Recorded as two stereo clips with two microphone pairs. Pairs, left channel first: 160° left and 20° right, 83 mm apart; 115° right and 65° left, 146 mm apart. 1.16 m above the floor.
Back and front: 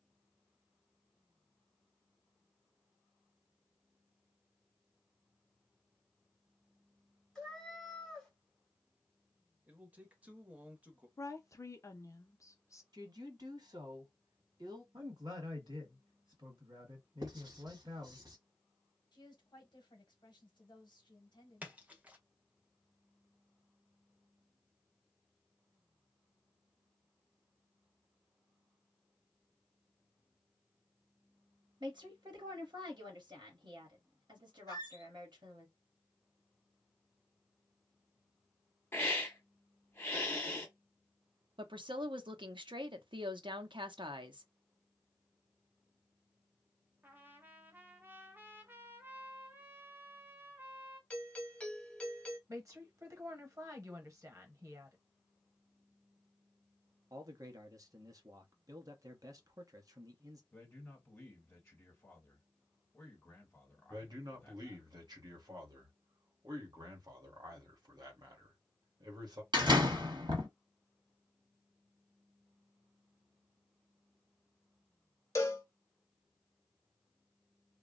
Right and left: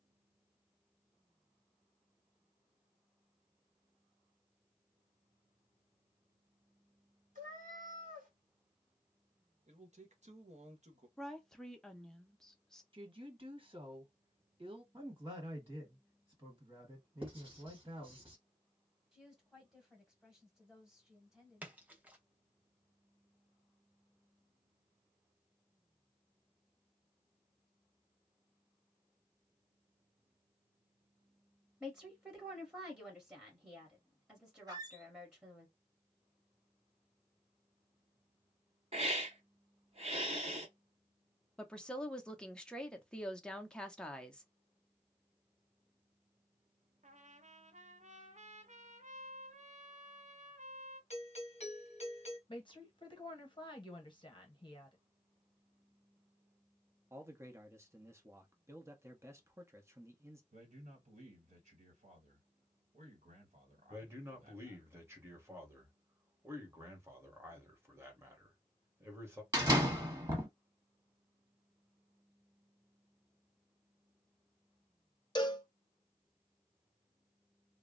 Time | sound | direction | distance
7.3 | a cat meowing | 80° left | 1.1 m
9.7 | a man speaking | 50° left | 1.0 m
11.2 | a woman speaking | 160° left | 0.6 m
12.9 | a woman speaking | 15° left | 1.2 m
14.9 | a man speaking | 5° left | 1.3 m
17.2 | writing | 15° left | 1.2 m
19.1 | a woman speaking | 155° left | 1.0 m
21.6 | a splash | 15° left | 0.7 m
31.8 | a woman speaking | 5° right | 1.2 m
34.7 | a squeak | 130° left | 0.9 m
38.9 | a hiss | 100° left | 1.2 m
41.6 | a woman speaking | 25° right | 0.6 m
47.0 | a trumpet | 45° left | 0.6 m
51.1 | a doorbell | 125° right | 0.7 m
52.5 | a woman speaking | 65° right | 1.1 m
57.1 | a man speaking | 5° left | 0.8 m
60.5 | a man speaking | 90° left | 1.2 m
63.9 | a man speaking | straight ahead | 1.2 m
69.5 | a door slam | 5° left | 1.4 m
75.3 | a cowbell | 160° right | 0.7 m